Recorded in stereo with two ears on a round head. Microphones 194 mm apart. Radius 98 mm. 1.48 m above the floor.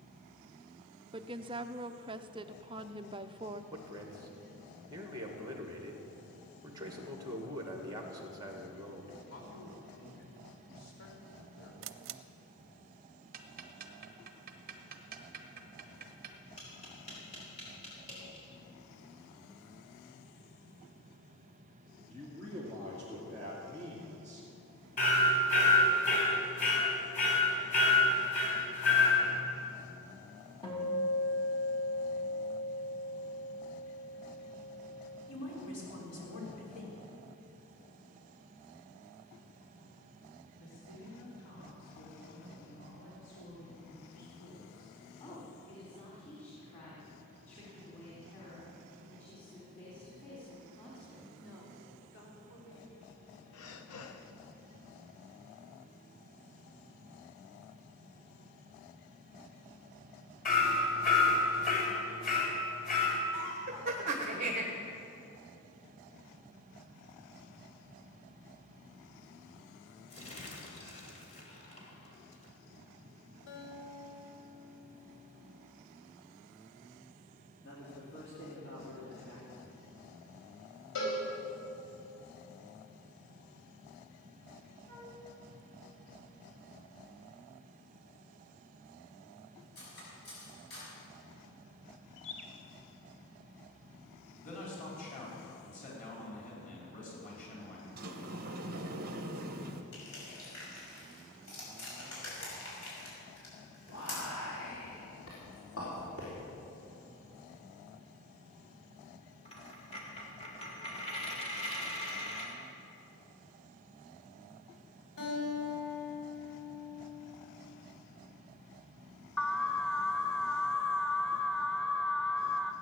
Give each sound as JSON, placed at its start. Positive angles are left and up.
{"t": 1.1, "sound": "a woman speaking", "side_deg": -20, "distance_m": 0.5}
{"t": 3.7, "sound": "a man speaking", "side_deg": -15, "distance_m": 1.9}
{"t": 9.3, "sound": "a man speaking", "side_deg": 60, "distance_m": 3.5}
{"t": 11.8, "sound": "a camera shutter", "side_deg": -65, "distance_m": 0.5}
{"t": 13.3, "sound": "ticking", "side_deg": -40, "distance_m": 1.0}
{"t": 16.6, "sound": "tapping", "side_deg": 30, "distance_m": 5.0}
{"t": 22.1, "sound": "a man speaking", "side_deg": 10, "distance_m": 2.5}
{"t": 25.0, "sound": "hammering", "side_deg": 35, "distance_m": 4.5}
{"t": 30.6, "sound": "a guitar", "side_deg": 25, "distance_m": 3.5}
{"t": 35.3, "sound": "a woman speaking", "side_deg": 85, "distance_m": 4.5}
{"t": 40.5, "sound": "a woman speaking", "side_deg": 55, "distance_m": 4.0}
{"t": 45.2, "sound": "a woman speaking", "side_deg": 30, "distance_m": 3.5}
{"t": 51.4, "sound": "a woman speaking", "side_deg": 70, "distance_m": 4.5}
{"t": 53.5, "sound": "breathing", "side_deg": 80, "distance_m": 1.0}
{"t": 60.5, "sound": "hammering", "side_deg": 40, "distance_m": 3.0}
{"t": 63.3, "sound": "laughter", "side_deg": -35, "distance_m": 1.2}
{"t": 70.1, "sound": "crumpling", "side_deg": 30, "distance_m": 2.5}
{"t": 73.5, "sound": "a guitar", "side_deg": 70, "distance_m": 4.0}
{"t": 77.6, "sound": "a man speaking", "side_deg": 45, "distance_m": 3.0}
{"t": 81.0, "sound": "a cowbell", "side_deg": 75, "distance_m": 5.0}
{"t": 84.9, "sound": "a flute", "side_deg": -35, "distance_m": 3.5}
{"t": 89.8, "sound": "cutlery clinking", "side_deg": 50, "distance_m": 6.5}
{"t": 92.2, "sound": "a bird", "side_deg": 10, "distance_m": 1.9}
{"t": 94.4, "sound": "a man speaking", "side_deg": 40, "distance_m": 4.5}
{"t": 98.0, "sound": "a sliding door", "side_deg": -40, "distance_m": 1.0}
{"t": 99.9, "sound": "crushing", "side_deg": 70, "distance_m": 5.5}
{"t": 103.9, "sound": "whispering", "side_deg": 75, "distance_m": 3.5}
{"t": 109.5, "sound": "a dropped coin", "side_deg": 30, "distance_m": 2.5}
{"t": 115.2, "sound": "a guitar", "side_deg": 60, "distance_m": 6.0}
{"t": 119.4, "sound": "an alarm", "side_deg": 5, "distance_m": 0.8}